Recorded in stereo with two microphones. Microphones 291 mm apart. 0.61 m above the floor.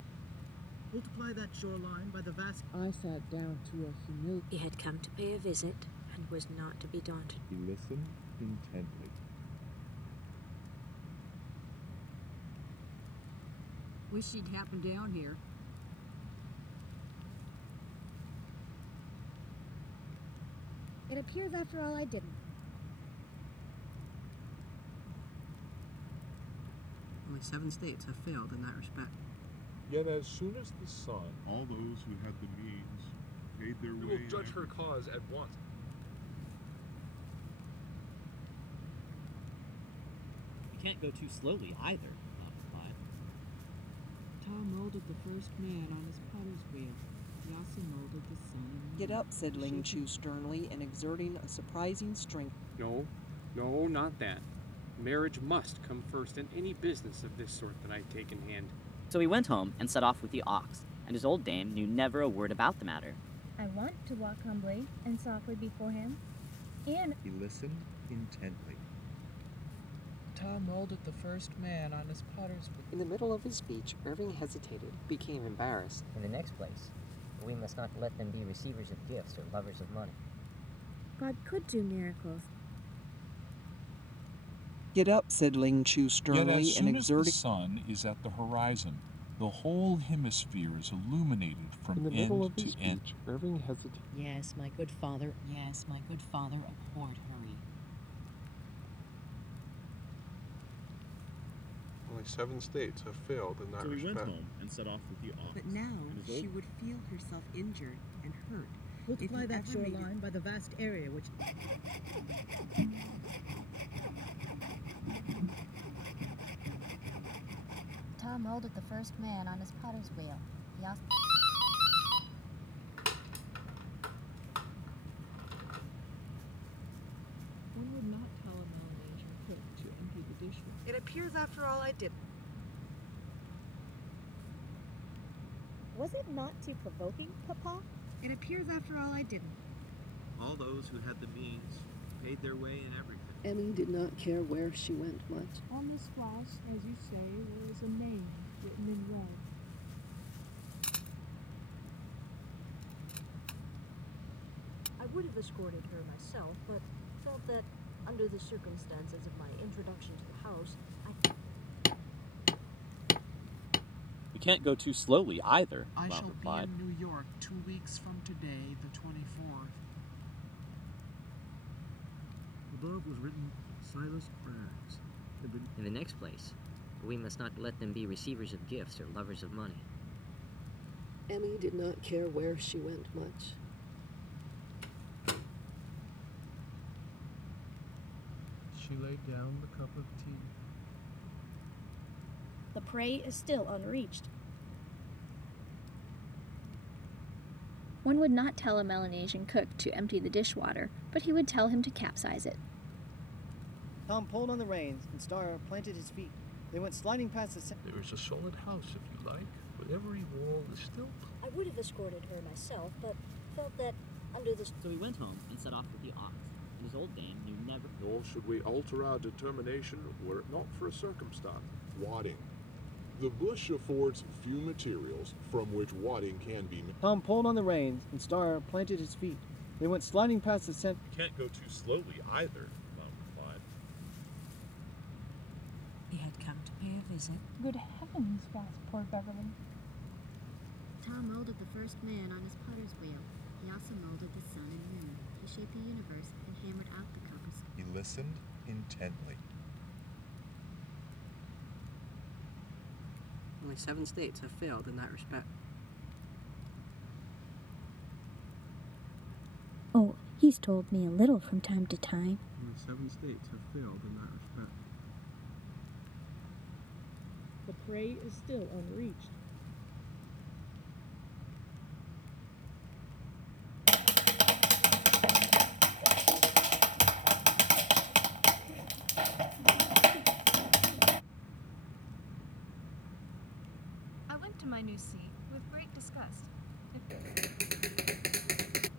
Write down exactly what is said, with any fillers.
Multiply that shoreline by the vast... I sat down to a humility. He had come to pay a visit and was not to be daunted. He listened intently. Wish she'd happen down here. It appears after all I didn't. Only seven states have failed in that respect. Yet as soon as the sun... All those who had the means made their way... We will judge her cause at once. You can't go too slowly either, Bob replied. Tom molded the first man on his potter's wheel. He also molded the sun. Get up, said Ling Chu sternly, and exerting a surprising strength. No, no, not that. Marriage must come first in any business of this sort that I take in hand. So he went home and set off with the ox, and his old dame knew never a word about the matter. I want to walk humbly and softly before him, and... He listened intently. Tom molded the first man on his potter's wheel. In the middle of his speech, Irving hesitated, became embarrassed. In the next place, we must not let them be receivers of gifts or lovers of money. God could do miracles. Get up, said Ling Chu sternly, Yet as soon and exerting... as the sun is at the horizon, the whole hemisphere is illuminated from In the middle end of his to speech, end. Irving hesitated. Yes, my good father, yes, my good father abhorred hurry. Only seven states have failed in that so respect. So he went home and set off with the ox. But now she would feel herself injured and hurt. Multiply that shoreline by the vast area which... Tom molded the first man on his potter's wheel. He also... One would not tell a Melanesian cook to empty the dishwasher. It appears after all I did. Was it not too provoking, Papa? It appears after all I didn't. All those who had the means paid their way in everything. Emmy did not care where she went much. On this glass, as you say, was a name written in red. I would have escorted her myself, but felt that, under the circumstances of my introduction to the house, I... You can't go too slowly either, I Bob shall replied. be in New York two weeks from today, the twenty-fourth. Above was written Silas Craggs. In the next place, we must not let them be receivers of gifts or lovers of money. Emmy did not care where she went much. She laid down the cup of tea. The prey is still unreached. One would not tell a Melanesian cook to empty the dishwater, but he would tell him to capsize it. Tom pulled on the reins, and Starr planted his feet. They went sliding past the... There is a solid house, if you like, but every wall is still... I would have escorted her myself, but felt that under the... So he went home and set off with the ox, and his old dame knew never... Nor should we alter our determination were it not for a circumstance. Wadding. The bush affords few materials from which wadding can be made. Tom pulled on the reins, and Starr planted his feet. They went sliding past the scent... You can't go too slowly either, Tom replied. He had come to pay a visit. Good heavens, gasped poor Beverly. Tom molded the first man on his potter's wheel. He also molded the sun and moon. He shaped the universe and hammered out the compass. He listened intently. Only seven states have failed in that respect. Oh, he's told me a little from time to time. Only seven states have failed in that respect. The prey is still unreached. I went to my new seat with great disgust. It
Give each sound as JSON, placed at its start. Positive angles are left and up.
{"t": 0.9, "sound": "a man speaking", "side_deg": -45}
{"t": 2.7, "sound": "a woman speaking", "side_deg": 15}
{"t": 4.5, "sound": "a woman speaking", "side_deg": -55}
{"t": 7.5, "sound": "a man speaking", "side_deg": -35}
{"t": 14.1, "sound": "a woman speaking", "side_deg": -75}
{"t": 21.1, "sound": "a woman speaking", "side_deg": 15}
{"t": 27.3, "sound": "a man speaking", "side_deg": 50}
{"t": 29.9, "sound": "a man speaking", "side_deg": -20}
{"t": 31.4, "sound": "a man speaking", "side_deg": 45}
{"t": 34.0, "sound": "a man speaking", "side_deg": 60}
{"t": 40.7, "sound": "a man speaking", "side_deg": -65}
{"t": 44.3, "sound": "a woman speaking", "side_deg": -25}
{"t": 49.0, "sound": "a woman speaking", "side_deg": 20}
{"t": 52.8, "sound": "a man speaking", "side_deg": -40}
{"t": 59.1, "sound": "a man speaking", "side_deg": 0}
{"t": 63.6, "sound": "a woman speaking", "side_deg": -35}
{"t": 67.2, "sound": "a man speaking", "side_deg": -35}
{"t": 70.3, "sound": "a woman speaking", "side_deg": 35}
{"t": 72.9, "sound": "a man speaking", "side_deg": 15}
{"t": 76.2, "sound": "a man speaking", "side_deg": -10}
{"t": 81.2, "sound": "a woman speaking", "side_deg": -5}
{"t": 85.0, "sound": "a woman speaking", "side_deg": -20}
{"t": 86.3, "sound": "a man speaking", "side_deg": -20}
{"t": 92.0, "sound": "a man speaking", "side_deg": 5}
{"t": 94.1, "sound": "a woman speaking", "side_deg": 0}
{"t": 95.4, "sound": "a woman speaking", "side_deg": -20}
{"t": 102.1, "sound": "a man speaking", "side_deg": 5}
{"t": 103.8, "sound": "a man speaking", "side_deg": -30}
{"t": 105.5, "sound": "a woman speaking", "side_deg": 35}
{"t": 109.1, "sound": "a man speaking", "side_deg": 40}
{"t": 111.4, "sound": "scissors", "side_deg": -80}
{"t": 118.1, "sound": "a woman speaking", "side_deg": -15}
{"t": 121.1, "sound": "a doorbell", "side_deg": 60}
{"t": 127.8, "sound": "a woman speaking", "side_deg": -60}
{"t": 130.9, "sound": "a woman speaking", "side_deg": -60}
{"t": 135.9, "sound": "a woman speaking", "side_deg": -10}
{"t": 138.2, "sound": "a woman speaking", "side_deg": -80}
{"t": 140.4, "sound": "a man speaking", "side_deg": -80}
{"t": 143.4, "sound": "a woman speaking", "side_deg": 25}
{"t": 145.7, "sound": "a woman speaking", "side_deg": -80}
{"t": 150.8, "sound": "a camera shutter", "side_deg": 5}
{"t": 155.0, "sound": "a woman speaking", "side_deg": -70}
{"t": 161.2, "sound": "hammering", "side_deg": 30}
{"t": 164.3, "sound": "a man speaking", "side_deg": -20}
{"t": 166.0, "sound": "a woman speaking", "side_deg": 55}
{"t": 172.7, "sound": "a man speaking", "side_deg": -60}
{"t": 175.8, "sound": "a man speaking", "side_deg": 0}
{"t": 181.3, "sound": "a woman speaking", "side_deg": -25}
{"t": 184.8, "sound": "a microwave", "side_deg": 60}
{"t": 188.7, "sound": "a woman speaking", "side_deg": 70}
{"t": 192.8, "sound": "a woman speaking", "side_deg": 25}
{"t": 198.1, "sound": "a woman speaking", "side_deg": -35}
{"t": 204.1, "sound": "a man speaking", "side_deg": 25}
{"t": 207.8, "sound": "a man speaking", "side_deg": -65}
{"t": 211.4, "sound": "a woman speaking", "side_deg": 25}
{"t": 214.8, "sound": "a man speaking", "side_deg": -55}
{"t": 218.0, "sound": "a man speaking", "side_deg": 50}
{"t": 221.9, "sound": "a man speaking", "side_deg": -25}
{"t": 227.0, "sound": "a man speaking", "side_deg": 20}
{"t": 231.1, "sound": "a man speaking", "side_deg": -45}
{"t": 236.1, "sound": "a woman speaking", "side_deg": 60}
{"t": 237.6, "sound": "a woman speaking", "side_deg": 20}
{"t": 241.0, "sound": "a woman speaking", "side_deg": -75}
{"t": 247.8, "sound": "a man speaking", "side_deg": -35}
{"t": 253.6, "sound": "a man speaking", "side_deg": -55}
{"t": 259.9, "sound": "a woman speaking", "side_deg": -20}
{"t": 262.6, "sound": "a man speaking", "side_deg": -80}
{"t": 267.7, "sound": "a woman speaking", "side_deg": 20}
{"t": 273.9, "sound": "tapping", "side_deg": -25}
{"t": 284.3, "sound": "a woman speaking", "side_deg": -75}
{"t": 287.1, "sound": "tapping", "side_deg": -30}